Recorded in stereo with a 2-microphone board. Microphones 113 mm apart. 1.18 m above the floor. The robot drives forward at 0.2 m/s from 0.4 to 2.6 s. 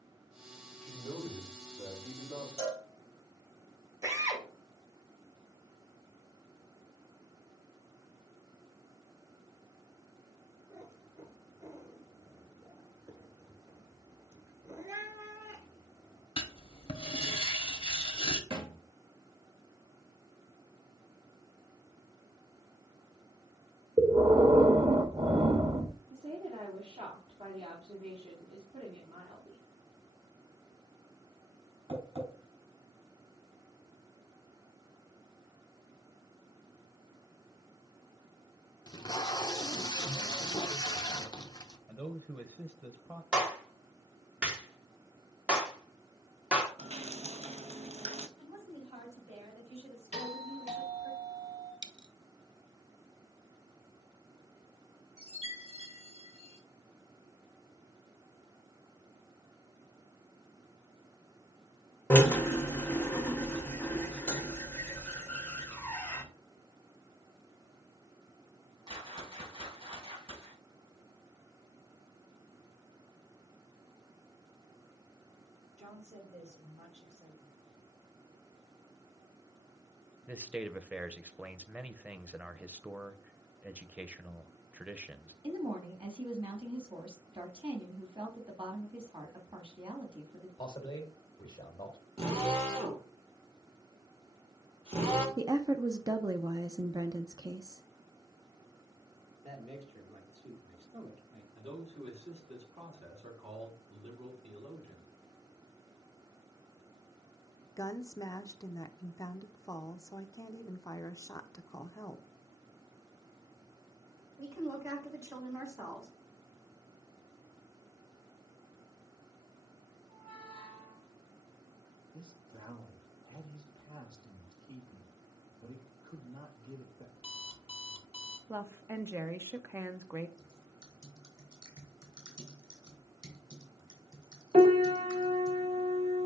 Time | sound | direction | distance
0.8 | a man speaking | 80° right | 3.5 m
2.6 | a cowbell | 50° right (ahead or behind) | 2.5 m
4.0 | a drill | 30° right (ahead or behind) | 3 m
10.7 | a cat meowing | 35° right (ahead or behind) | 1.6 m
16.4 | writing | 55° left (ahead or behind) | 1.1 m
18.5 | a thud | 55° right (ahead or behind) | 2 m
24.0 | breathing | 55° right (ahead or behind) | 1.1 m
26.1 | a woman speaking | 85° right | 2.5 m
31.9 | tapping | 65° right (ahead or behind) | 5.5 m
38.9 | tape being pulled | 40° left (ahead or behind) | 0.7 m
41.9 | a man speaking | 20° right (ahead or behind) | 0.6 m
43.3 | a clap | 10° right (ahead or behind) | 2.0 m
46.8 | dripping | 65° right (ahead or behind) | 0.6 m
48.4 | a woman speaking | 65° right (ahead or behind) | 3.5 m
50.1 | a doorbell | 70° right (ahead or behind) | 3 m
51.8 | a dropped coin | 40° right (ahead or behind) | 0.7 m
55.2 | a chime | 70° right (ahead or behind) | 5.5 m
62.1 | a drill | 20° left (ahead or behind) | 1.2 m
68.9 | a whoosh | 60° right (ahead or behind) | 5.5 m
75.8 | a woman speaking | 85° right | 5.5 m
80.3 | a man speaking | 10° right (ahead or behind) | 0.5 m
85.4 | a woman speaking | 55° right (ahead or behind) | 2 m
90.6 | a man speaking | 40° left (ahead or behind) | 1.9 m
92.2 | a drill | 65° right (ahead or behind) | 2 m
95.4 | a woman speaking | 35° right (ahead or behind) | 0.6 m
99.4 | a man speaking | 75° right (ahead or behind) | 2 m
101.5 | a man speaking | 75° right (ahead or behind) | 3 m
107.8 | a woman speaking | 30° left (ahead or behind) | 0.6 m
114.4 | a woman speaking | 30° right (ahead or behind) | 3.5 m
120.1 | a squeak | 65° right (ahead or behind) | 2.5 m
122.1 | a man speaking | 45° right (ahead or behind) | 2.5 m
127.2 | an alarm clock | 55° left (ahead or behind) | 0.8 m
128.5 | a woman speaking | 20° right (ahead or behind) | 0.7 m
130.4 | typing on a keyboard | 50° right (ahead or behind) | 2.5 m
134.5 | a piano | 65° right (ahead or behind) | 1.1 m